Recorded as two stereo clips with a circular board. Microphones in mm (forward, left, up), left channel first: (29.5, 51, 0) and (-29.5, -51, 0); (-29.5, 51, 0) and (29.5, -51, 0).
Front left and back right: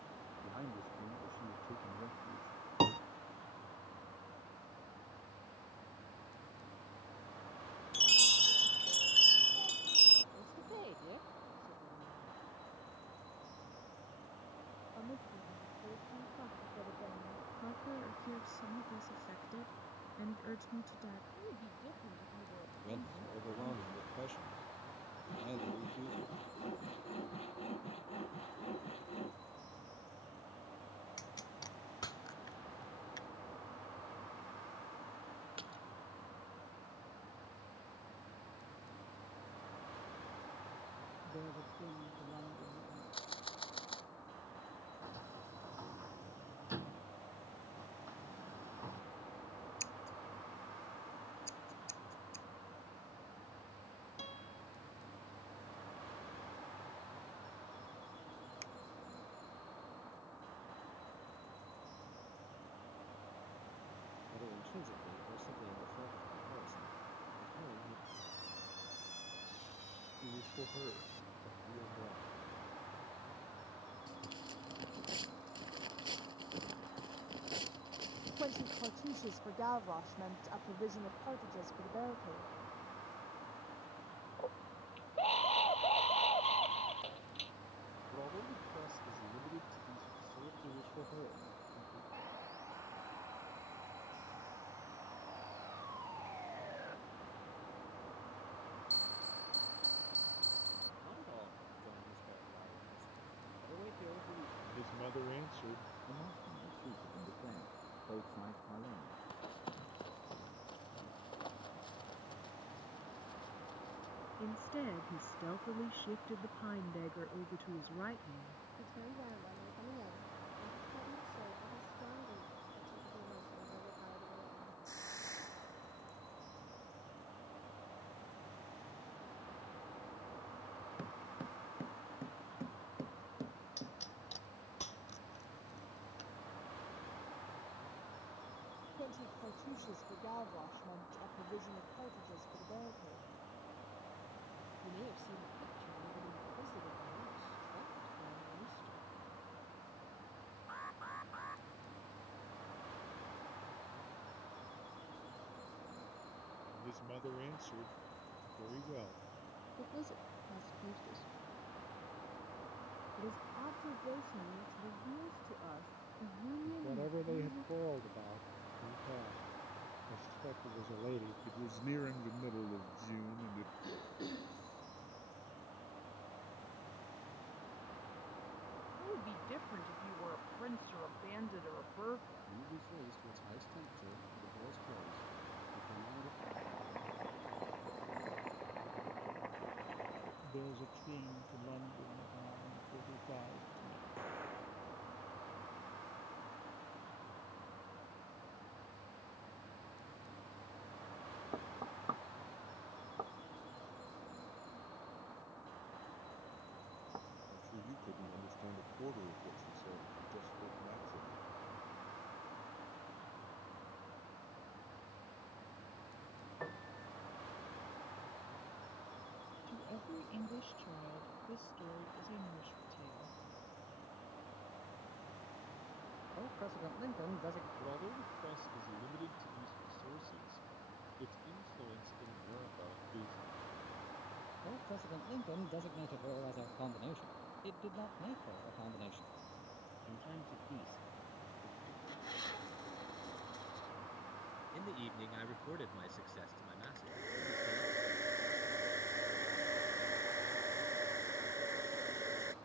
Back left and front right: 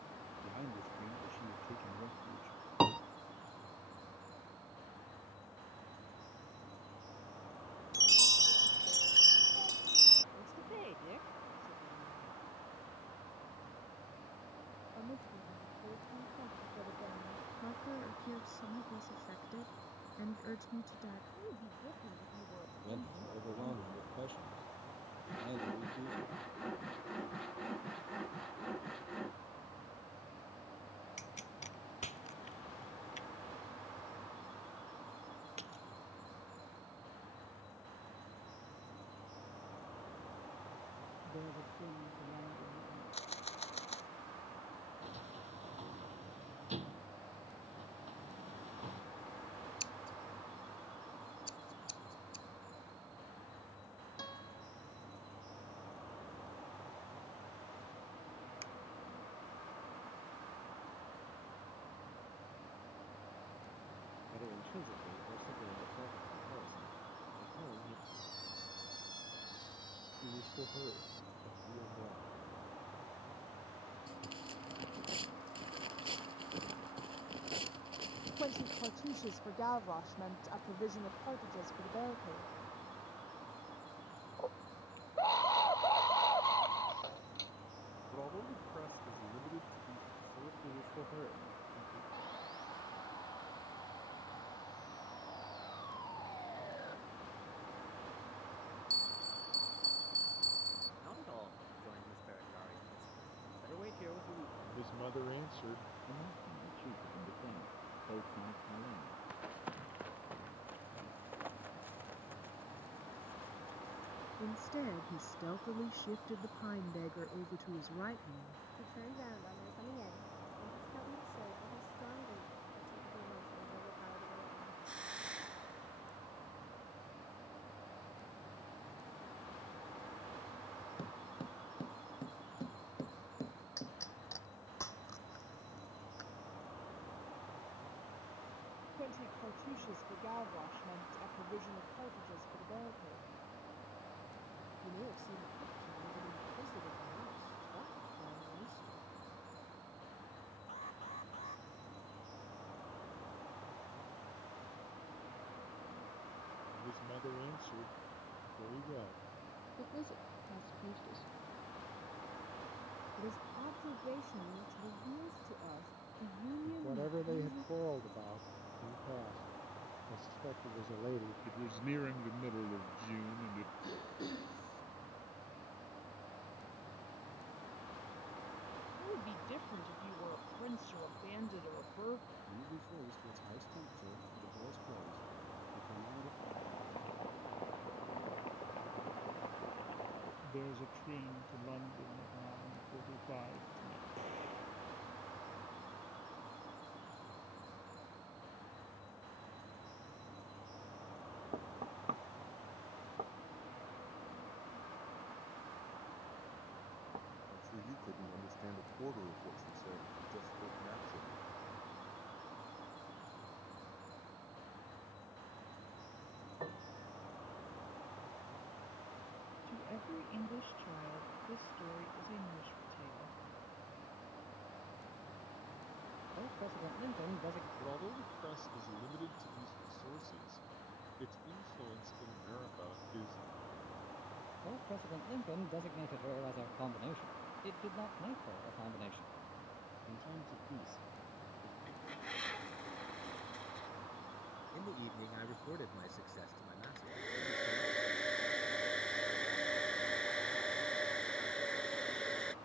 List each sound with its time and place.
0.4 s a man speaking: 70° right
2.8 s a piano: 140° right
7.9 s a chime: 115° right
10.3 s a woman speaking: 75° right
14.9 s a woman speaking: 15° right
17.6 s a woman speaking: 90° left
21.4 s a woman speaking: 50° left
22.8 s a man speaking: 20° right
25.3 s sawing: 35° left
31.2 s a pop: 115° left
35.6 s a splash: 80° right
41.2 s a woman speaking: 40° right
43.1 s a camera shutter: 100° left
45.0 s a sliding door: 55° right
49.8 s scissors: 120° left
54.2 s a guitar: 65° left
58.6 s a finger snap: 95° right
64.3 s a man speaking: 135° right
68.0 s a squeak: 70° left
70.2 s a man speaking: 20° right
74.1 s tearing paper: 85° right
78.4 s a woman speaking: straight behind
84.4 s a scream: 65° left
88.1 s a man speaking: 165° right
90.6 s a man speaking: 50° left
92.1 s sawing: 175° left
98.9 s a bell: 120° right
101.0 s a man speaking: 145° right
104.6 s a man speaking: 80° left
106.1 s a man speaking: 125° left
109.3 s running footsteps: 20° left; by 114.1 s 15° left
114.4 s a woman speaking: 105° left
118.8 s a woman speaking: 170° right
124.8 s a hiss: 15° left
131.0 s footsteps: 160° left; by 133.9 s 170° right
133.8 s a pop: 55° left
139.0 s a woman speaking: 5° left
144.8 s a woman speaking: 125° right
150.7 s an alarm: 135° left
156.7 s a man speaking: 150° left
159.8 s a woman speaking: 105° left
163.2 s a woman speaking: 75° right
166.6 s a man speaking: 115° right
171.4 s a man speaking: 15° left
173.8 s throat clearing: 90° left
179.0 s a woman speaking: 135° left
182.5 s a man speaking: 85° right
186.4 s chopping: 145° left
190.4 s a woman speaking: 40° left
194.2 s an explosion: 50° right
201.5 s knocking: 75° right
207.5 s a man speaking: 125° right
216.6 s a piano: 20° right
219.7 s a woman speaking: 50° left
226.3 s a man speaking: 55° right
227.8 s a man speaking: 155° right
234.6 s a man speaking: 45° left
240.1 s a man speaking: 15° right
241.9 s a bird: 45° left
244.7 s a man speaking: 145° left
246.8 s a hair dryer: 165° right